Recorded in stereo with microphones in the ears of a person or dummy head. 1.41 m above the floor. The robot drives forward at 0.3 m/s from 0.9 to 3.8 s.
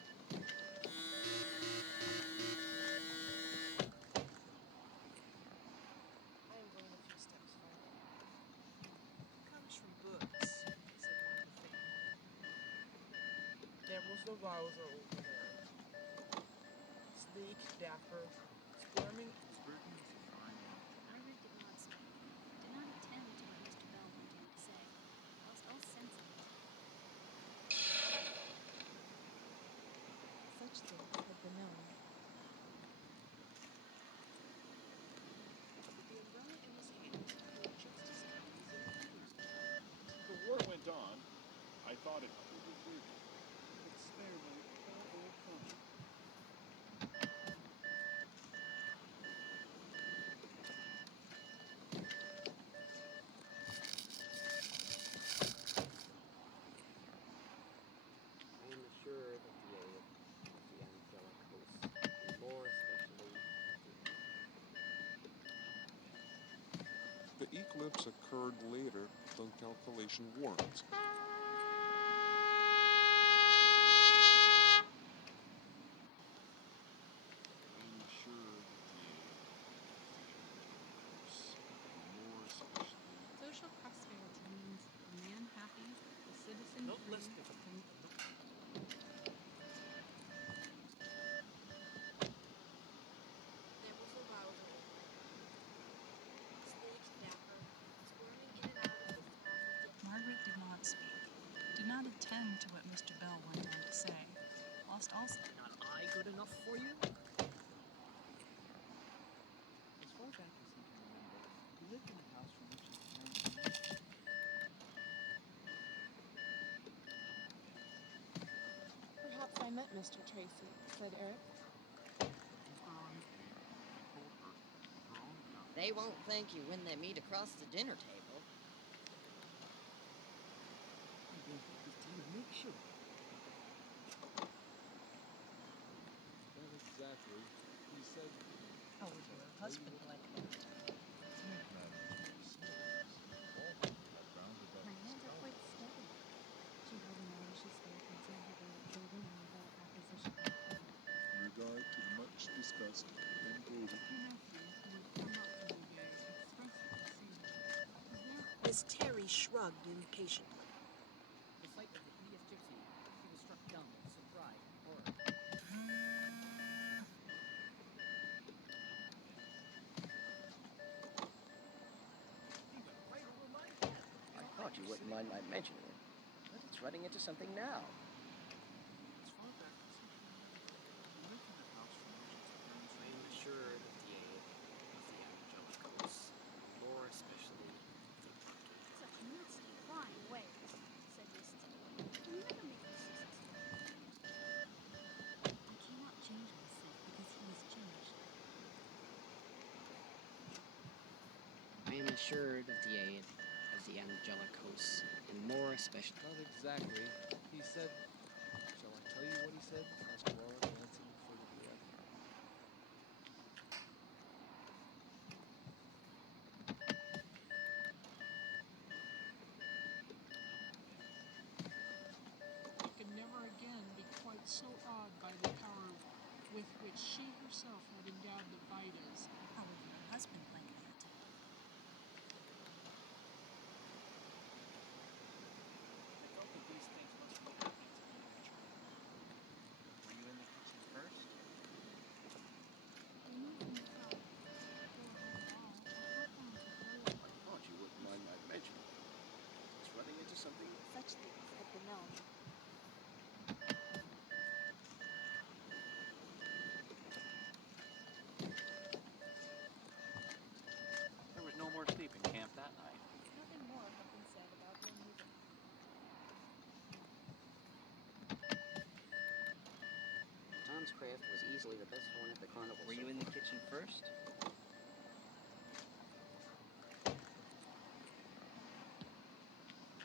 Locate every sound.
1.2 s an alarm: 55° right (ahead or behind)
6.5 s a woman speaking: 35° right (ahead or behind)
9.5 s a woman speaking: 65° right (ahead or behind)
13.9 s a woman speaking: 15° right (ahead or behind)
19.5 s a man speaking: 60° right (ahead or behind)
21.0 s a woman speaking: 50° right (ahead or behind)
27.7 s a hiss: 5° right (ahead or behind)
30.5 s a woman speaking: 50° right (ahead or behind)
36.0 s a woman speaking: 50° right (ahead or behind)
40.3 s a man speaking: 35° right (ahead or behind)
42.5 s a man speaking: 50° right (ahead or behind)
53.6 s a crack: 50° right (ahead or behind)
58.6 s a man speaking: 15° right (ahead or behind)
64.1 s a snare drum: 75° right (ahead or behind)
67.4 s a man speaking: 25° left (ahead or behind)
70.9 s a trumpet: 30° left (ahead or behind)
77.7 s a man speaking: 35° right (ahead or behind)
83.4 s a woman speaking: 5° left (ahead or behind)
86.8 s a man speaking: 50° right (ahead or behind)
88.2 s a clap: 85° right
93.8 s a woman speaking: 65° right (ahead or behind)
100.0 s a woman speaking: 90° right
105.5 s a man speaking: 60° right (ahead or behind)
110.0 s a man speaking: 35° left (ahead or behind)
112.7 s tearing paper: 35° right (ahead or behind)
119.2 s a woman speaking: 25° right (ahead or behind)
122.6 s a man speaking: centre (ahead or behind)
125.8 s a woman speaking: 30° right (ahead or behind)
131.3 s a man speaking: 35° right (ahead or behind)
136.5 s a man speaking: 25° left (ahead or behind)
139.0 s a woman speaking: centre (ahead or behind)
141.4 s a man speaking: 55° right (ahead or behind)
144.8 s a woman speaking: centre (ahead or behind)
151.3 s a man speaking: 60° right (ahead or behind)
154.1 s a woman speaking: 65° right (ahead or behind)
158.6 s a woman speaking: 70° right (ahead or behind)
161.6 s a man speaking: 50° right (ahead or behind)
165.6 s a phone buzzing: 80° right
172.7 s a man speaking: 45° right (ahead or behind)
174.3 s a man speaking: 10° right (ahead or behind)
179.2 s a man speaking: 75° right (ahead or behind)
183.0 s a man speaking: 80° right
188.9 s a woman speaking: 15° right (ahead or behind)
195.7 s a woman speaking: 60° right (ahead or behind)
201.8 s a man speaking: 50° right (ahead or behind)
206.2 s a man speaking: 50° left (ahead or behind)
213.7 s a clap: 20° right (ahead or behind)
222.8 s a woman speaking: 30° right (ahead or behind)
229.6 s a woman speaking: 80° right
236.2 s a man speaking: 85° right
240.0 s a man speaking: 15° right (ahead or behind)
243.3 s a woman speaking: 90° right
247.2 s a man speaking: 50° right (ahead or behind)
250.8 s a woman speaking: 20° left (ahead or behind)
261.4 s a man speaking: 5° right (ahead or behind)
263.3 s a woman speaking: 25° right (ahead or behind)
264.7 s crushing: 10° left (ahead or behind)
270.6 s a man speaking: 15° right (ahead or behind)
272.9 s a man speaking: 10° right (ahead or behind)
279.0 s a thud: 30° right (ahead or behind)